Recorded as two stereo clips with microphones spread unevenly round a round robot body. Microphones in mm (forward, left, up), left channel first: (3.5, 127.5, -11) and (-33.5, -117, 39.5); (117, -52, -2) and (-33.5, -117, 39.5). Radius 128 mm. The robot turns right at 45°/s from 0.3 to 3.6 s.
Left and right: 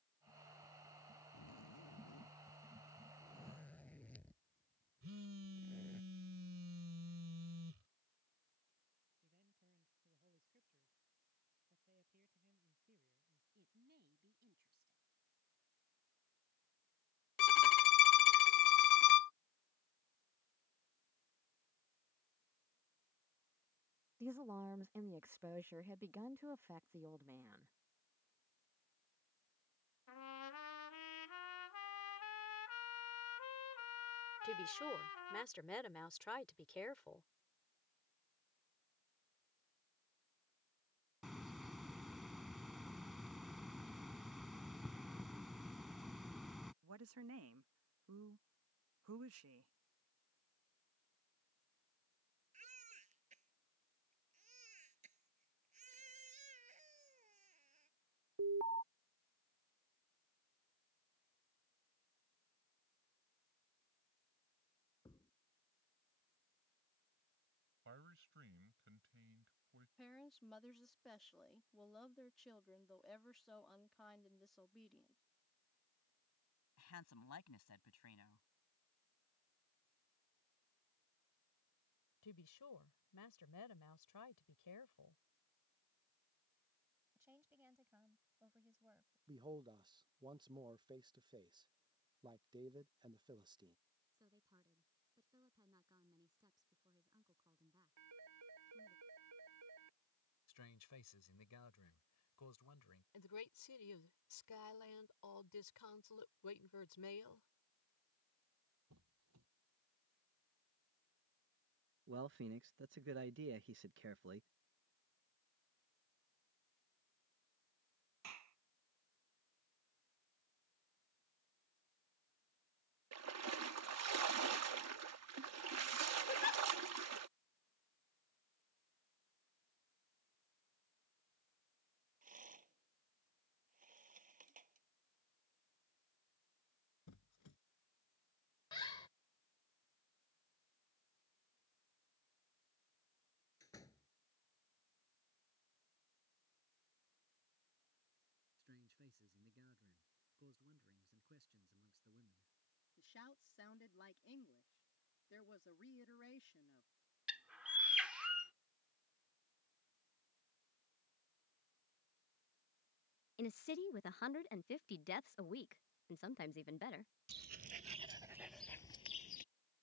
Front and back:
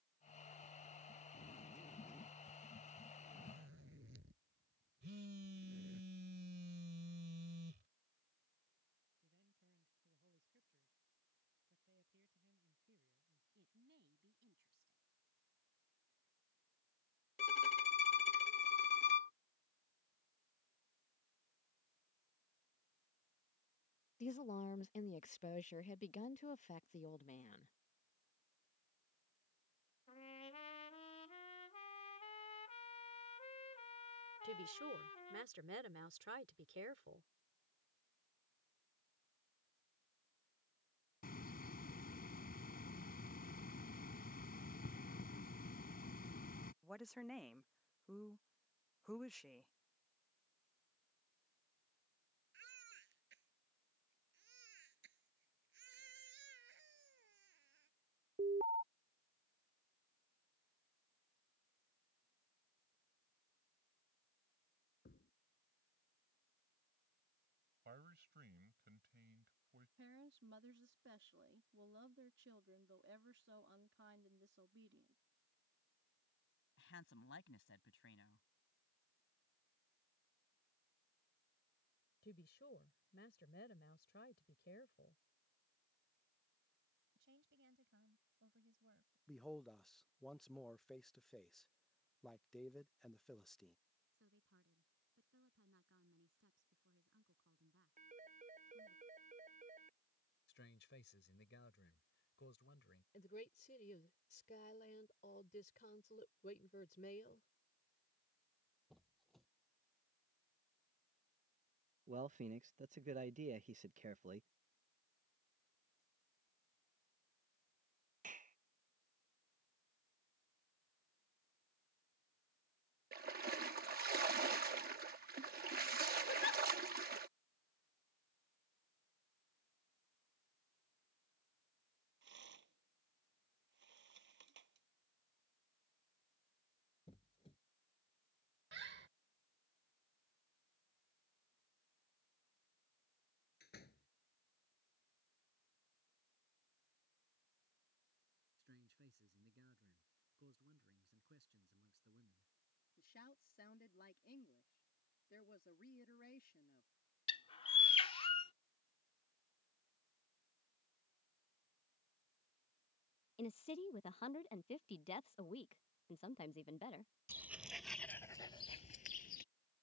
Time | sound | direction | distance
1.3 | a zipper | 65° left | ?
5.0 | a phone buzzing | 135° right | ?
9.2 | a man speaking | 155° right | ?
13.6 | a woman speaking | 150° right | ?
17.4 | a violin | 90° left | ?
24.2 | a woman speaking | 15° right | ?
30.1 | a trumpet | 80° left | ?
34.4 | a woman speaking | 165° left | ?
41.2 | a hiss | 10° right | ?
46.8 | a woman speaking | 60° right | ?
52.5 | a baby crying | 160° right | ?
58.4 | an alarm | 120° right | ?
65.0 | a thud | 5° left | ?
67.8 | a man speaking | 140° right | ?
70.0 | a woman speaking | 165° left | ?
76.8 | a woman speaking | 45° left | ?
82.2 | a woman speaking | 70° left | ?
87.2 | a woman speaking | straight behind | ?
89.3 | a man speaking | 20° right | ?
94.1 | a woman speaking | 175° right | ?
98.0 | a phone ringing | 120° right | ?
100.5 | a man speaking | 55° left | ?
103.1 | a woman speaking | 80° left | ?
108.9 | a squeak | 70° right | ?
112.1 | a man speaking | 125° right | ?
118.2 | a clap | 120° right | ?
123.1 | a splash | 125° right | ?
126.3 | a giggle | 25° left | ?
132.2 | a rattle | 155° right | ?
137.1 | a squeak | 95° left | ?
138.7 | a bird | 155° left | ?
143.6 | a door slam | 5° left | ?
148.6 | a man speaking | 150° right | ?
153.0 | a woman speaking | 45° left | ?
157.3 | a bird | 35° right | ?
163.4 | a woman speaking | 55° left | ?
167.3 | footsteps | 100° right | ?